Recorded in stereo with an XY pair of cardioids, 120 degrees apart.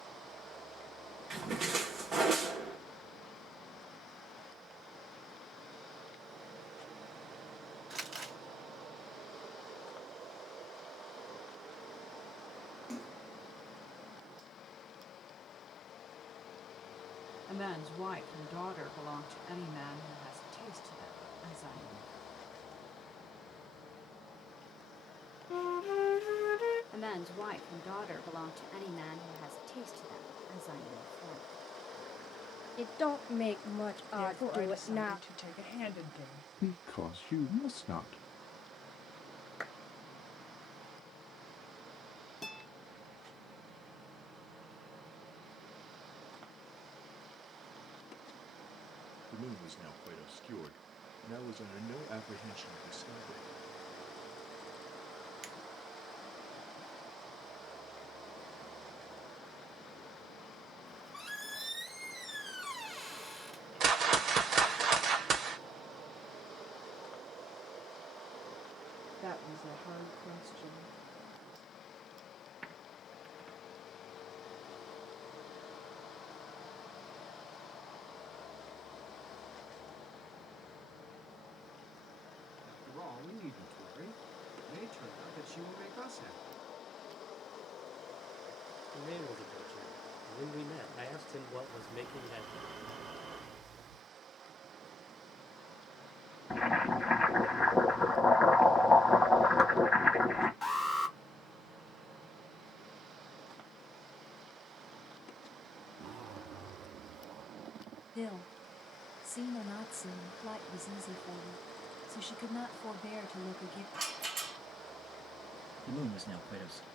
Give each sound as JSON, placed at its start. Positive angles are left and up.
{"t": 1.3, "sound": "a splash", "azimuth_deg": -40, "distance_m": 1.4}
{"t": 7.9, "sound": "crumpling", "azimuth_deg": -40, "distance_m": 1.9}
{"t": 12.9, "sound": "a splash", "azimuth_deg": -15, "distance_m": 0.8}
{"t": 17.5, "sound": "a woman speaking", "azimuth_deg": 5, "distance_m": 1.8}
{"t": 25.5, "sound": "a flute", "azimuth_deg": 55, "distance_m": 0.5}
{"t": 26.9, "sound": "a woman speaking", "azimuth_deg": 15, "distance_m": 1.0}
{"t": 32.8, "sound": "a woman speaking", "azimuth_deg": 25, "distance_m": 0.7}
{"t": 34.2, "sound": "a woman speaking", "azimuth_deg": 60, "distance_m": 0.8}
{"t": 36.6, "sound": "a man speaking", "azimuth_deg": 50, "distance_m": 0.6}
{"t": 39.6, "sound": "a clap", "azimuth_deg": 10, "distance_m": 2.0}
{"t": 42.4, "sound": "a guitar", "azimuth_deg": 5, "distance_m": 1.1}
{"t": 49.3, "sound": "a man speaking", "azimuth_deg": -45, "distance_m": 1.0}
{"t": 55.4, "sound": "a finger snap", "azimuth_deg": -55, "distance_m": 0.9}
{"t": 60.9, "sound": "a squeak", "azimuth_deg": 0, "distance_m": 1.6}
{"t": 63.8, "sound": "a whoosh", "azimuth_deg": -55, "distance_m": 1.3}
{"t": 69.2, "sound": "a woman speaking", "azimuth_deg": -45, "distance_m": 0.9}
{"t": 72.6, "sound": "typing on a keyboard", "azimuth_deg": -15, "distance_m": 1.2}
{"t": 82.7, "sound": "a man speaking", "azimuth_deg": -40, "distance_m": 2.0}
{"t": 88.9, "sound": "a man speaking", "azimuth_deg": 10, "distance_m": 1.2}
{"t": 91.6, "sound": "breathing", "azimuth_deg": -40, "distance_m": 2.0}
{"t": 96.5, "sound": "boiling", "azimuth_deg": 10, "distance_m": 1.5}
{"t": 100.6, "sound": "an alarm", "azimuth_deg": 10, "distance_m": 1.6}
{"t": 106.0, "sound": "a zipper", "azimuth_deg": -65, "distance_m": 0.7}
{"t": 108.2, "sound": "a woman speaking", "azimuth_deg": 10, "distance_m": 1.4}
{"t": 113.9, "sound": "a rattle", "azimuth_deg": -45, "distance_m": 2.0}
{"t": 115.9, "sound": "a man speaking", "azimuth_deg": -40, "distance_m": 2.0}